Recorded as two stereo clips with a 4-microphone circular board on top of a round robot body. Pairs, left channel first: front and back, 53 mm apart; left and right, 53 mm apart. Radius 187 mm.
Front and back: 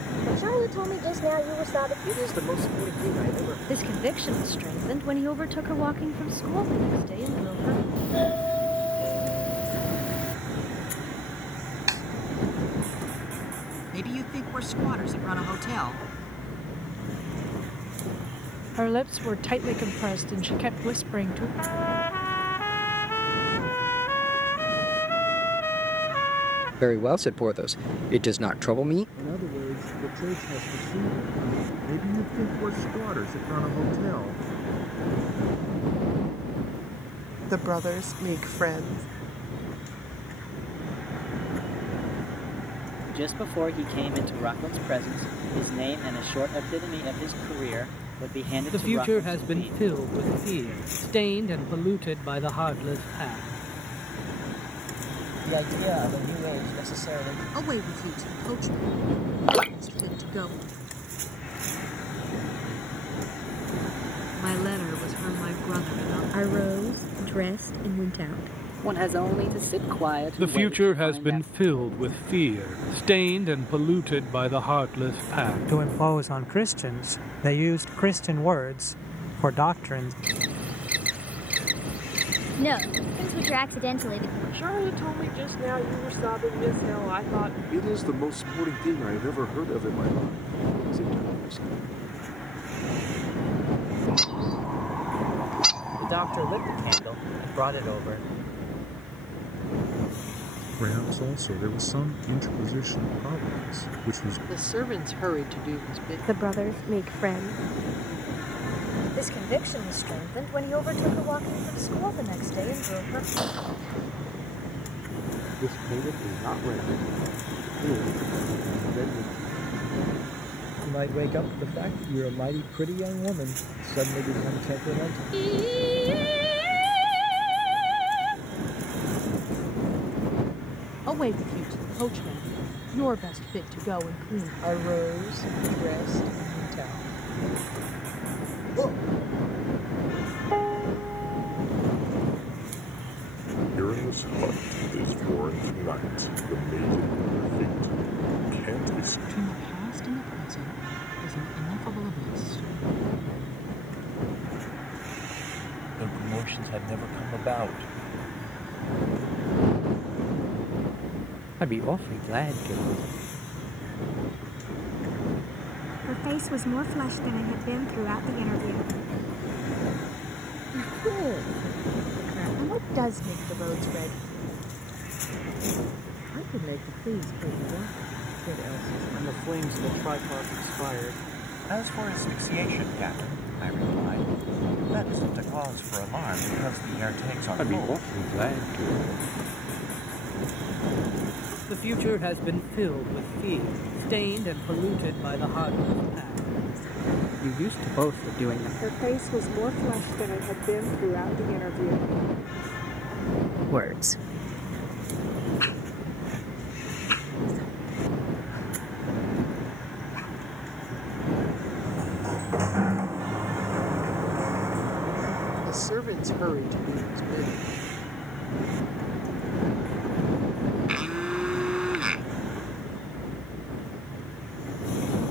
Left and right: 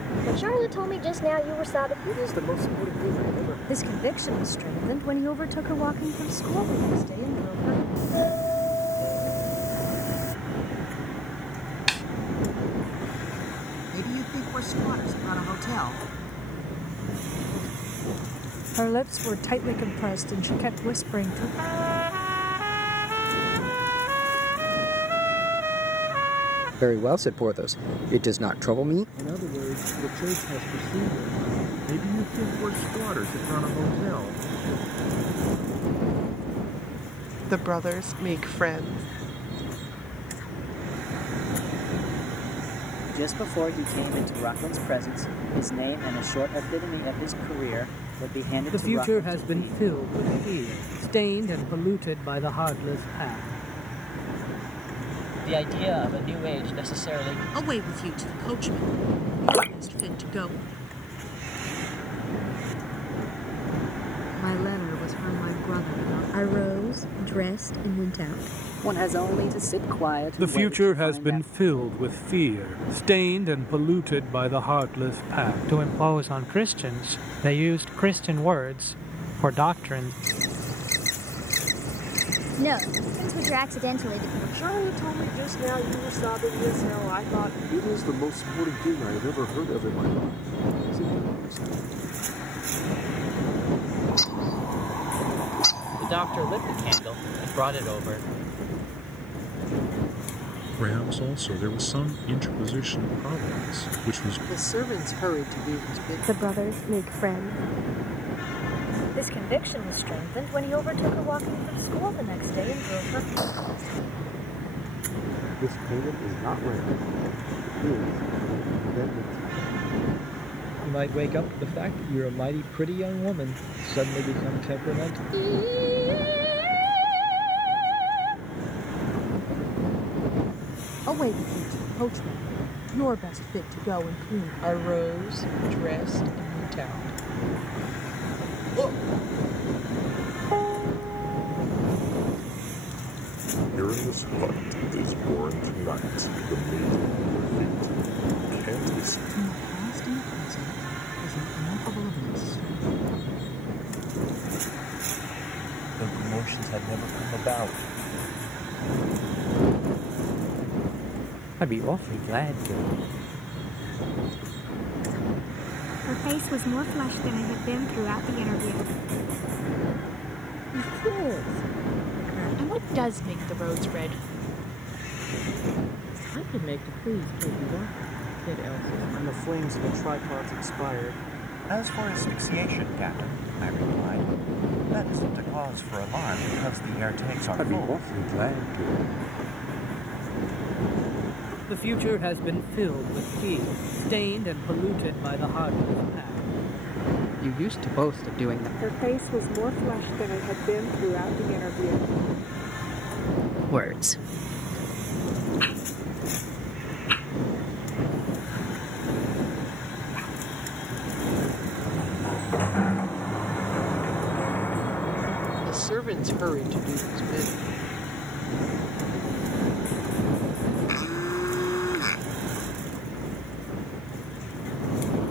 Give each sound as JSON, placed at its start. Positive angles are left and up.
{"t": 0.3, "sound": "a woman speaking", "azimuth_deg": 180}
{"t": 2.0, "sound": "a man speaking", "azimuth_deg": 90}
{"t": 3.7, "sound": "a woman speaking", "azimuth_deg": 115}
{"t": 8.0, "sound": "a doorbell", "azimuth_deg": 65}
{"t": 11.9, "sound": "a snare drum", "azimuth_deg": 180}
{"t": 13.9, "sound": "a man speaking", "azimuth_deg": 90}
{"t": 18.8, "sound": "a woman speaking", "azimuth_deg": 115}
{"t": 21.6, "sound": "a trumpet", "azimuth_deg": -45}
{"t": 26.8, "sound": "a man speaking", "azimuth_deg": -100}
{"t": 29.2, "sound": "a woman speaking", "azimuth_deg": -165}
{"t": 31.9, "sound": "a man speaking", "azimuth_deg": -150}
{"t": 37.5, "sound": "a woman speaking", "azimuth_deg": -165}
{"t": 43.1, "sound": "a man speaking", "azimuth_deg": 120}
{"t": 48.7, "sound": "a man speaking", "azimuth_deg": 60}
{"t": 55.5, "sound": "a man speaking", "azimuth_deg": -165}
{"t": 57.5, "sound": "a woman speaking", "azimuth_deg": 180}
{"t": 59.5, "sound": "dripping", "azimuth_deg": 60}
{"t": 64.4, "sound": "a woman speaking", "azimuth_deg": 95}
{"t": 66.3, "sound": "a woman speaking", "azimuth_deg": 130}
{"t": 68.8, "sound": "a man speaking", "azimuth_deg": 125}
{"t": 70.4, "sound": "a man speaking", "azimuth_deg": -125}
{"t": 75.7, "sound": "a man speaking", "azimuth_deg": -30}
{"t": 80.2, "sound": "an alarm", "azimuth_deg": 115}
{"t": 82.6, "sound": "a woman speaking", "azimuth_deg": -55}
{"t": 84.4, "sound": "a woman speaking", "azimuth_deg": 120}
{"t": 87.7, "sound": "a man speaking", "azimuth_deg": 80}
{"t": 94.1, "sound": "a bird", "azimuth_deg": 100}
{"t": 96.0, "sound": "a man speaking", "azimuth_deg": -150}
{"t": 100.8, "sound": "a man speaking", "azimuth_deg": 180}
{"t": 104.5, "sound": "a woman speaking", "azimuth_deg": 110}
{"t": 106.3, "sound": "a woman speaking", "azimuth_deg": -110}
{"t": 109.2, "sound": "a woman speaking", "azimuth_deg": 40}
{"t": 113.4, "sound": "a gunshot", "azimuth_deg": 105}
{"t": 115.6, "sound": "a man speaking", "azimuth_deg": -115}
{"t": 120.8, "sound": "a man speaking", "azimuth_deg": -165}
{"t": 125.3, "sound": "singing", "azimuth_deg": -90}
{"t": 131.1, "sound": "a woman speaking", "azimuth_deg": 75}
{"t": 134.6, "sound": "a woman speaking", "azimuth_deg": 170}
{"t": 138.8, "sound": "a shout", "azimuth_deg": 5}
{"t": 140.5, "sound": "a piano", "azimuth_deg": -120}
{"t": 143.8, "sound": "a man speaking", "azimuth_deg": 50}
{"t": 149.3, "sound": "a woman speaking", "azimuth_deg": 100}
{"t": 156.0, "sound": "a man speaking", "azimuth_deg": 125}
{"t": 161.6, "sound": "a man speaking", "azimuth_deg": -130}
{"t": 166.1, "sound": "a woman speaking", "azimuth_deg": -145}
{"t": 170.7, "sound": "a woman speaking", "azimuth_deg": 115}
{"t": 172.6, "sound": "a woman speaking", "azimuth_deg": -175}
{"t": 176.3, "sound": "a woman speaking", "azimuth_deg": 150}
{"t": 179.2, "sound": "a man speaking", "azimuth_deg": -125}
{"t": 181.7, "sound": "a man speaking", "azimuth_deg": -135}
{"t": 187.6, "sound": "a man speaking", "azimuth_deg": -65}
{"t": 191.7, "sound": "a man speaking", "azimuth_deg": 45}
{"t": 197.4, "sound": "a man speaking", "azimuth_deg": 25}
{"t": 198.8, "sound": "a woman speaking", "azimuth_deg": 40}
{"t": 203.7, "sound": "a man speaking", "azimuth_deg": -170}
{"t": 205.6, "sound": "a whoosh", "azimuth_deg": 35}
{"t": 211.8, "sound": "a sliding door", "azimuth_deg": 145}
{"t": 215.6, "sound": "a woman speaking", "azimuth_deg": -165}
{"t": 220.9, "sound": "a blender", "azimuth_deg": 105}